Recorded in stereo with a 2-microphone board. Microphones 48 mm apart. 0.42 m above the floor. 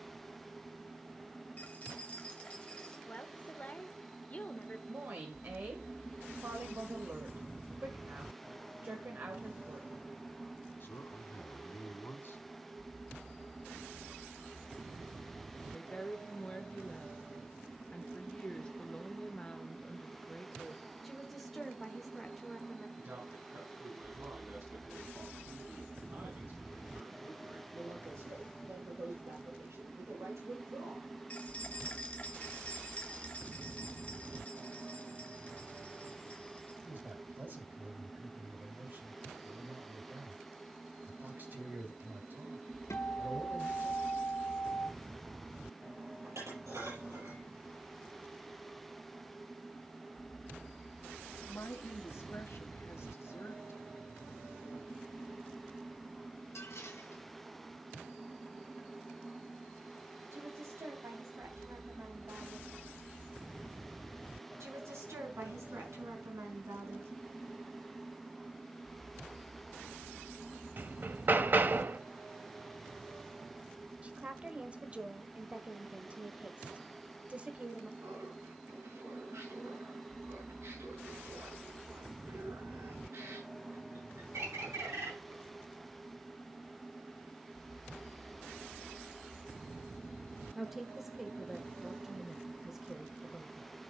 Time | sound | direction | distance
1.6 | keys jangling | 35° left (ahead or behind) | 1.3 m
3.1 | a woman speaking | 30° left (ahead or behind) | 1.6 m
4.9 | a woman speaking | 50° right (ahead or behind) | 1.8 m
10.8 | a man speaking | 50° left (ahead or behind) | 3 m
15.7 | a woman speaking | 20° left (ahead or behind) | 1.1 m
21.0 | a woman speaking | 5° left (ahead or behind) | 1.3 m
23.0 | a man speaking | 65° right (ahead or behind) | 3.5 m
27.7 | a man speaking | 80° right | 8.5 m
31.3 | keys jangling | 25° left (ahead or behind) | 3.5 m
36.8 | a man speaking | 45° right (ahead or behind) | 3.5 m
42.9 | a guitar | 75° left (ahead or behind) | 0.9 m
46.2 | dishes clattering | 80° right | 8.5 m
51.5 | a woman speaking | 70° left (ahead or behind) | 2.5 m
56.5 | dishes clattering | 65° left (ahead or behind) | 2.5 m
60.3 | a woman speaking | 65° right (ahead or behind) | 3.5 m
64.6 | a woman speaking | 75° right (ahead or behind) | 4.5 m
70.8 | hammering | 40° right (ahead or behind) | 0.7 m
74.0 | a woman speaking | 25° right (ahead or behind) | 1.5 m
78.0 | laughter | 75° right (ahead or behind) | 6.5 m
84.3 | a bird | 70° right (ahead or behind) | 6 m
90.5 | a woman speaking | 5° right (ahead or behind) | 1.1 m